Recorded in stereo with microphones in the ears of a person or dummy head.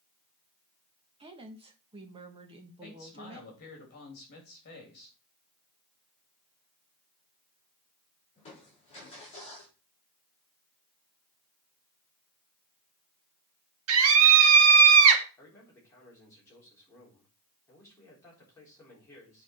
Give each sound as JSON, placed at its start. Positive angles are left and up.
{"t": 1.2, "sound": "a woman speaking", "side_deg": -35, "distance_m": 1.2}
{"t": 2.8, "sound": "a man speaking", "side_deg": 50, "distance_m": 3.0}
{"t": 8.3, "sound": "crushing", "side_deg": 35, "distance_m": 4.5}
{"t": 13.9, "sound": "a scream", "side_deg": -75, "distance_m": 1.6}
{"t": 15.4, "sound": "a man speaking", "side_deg": 10, "distance_m": 3.5}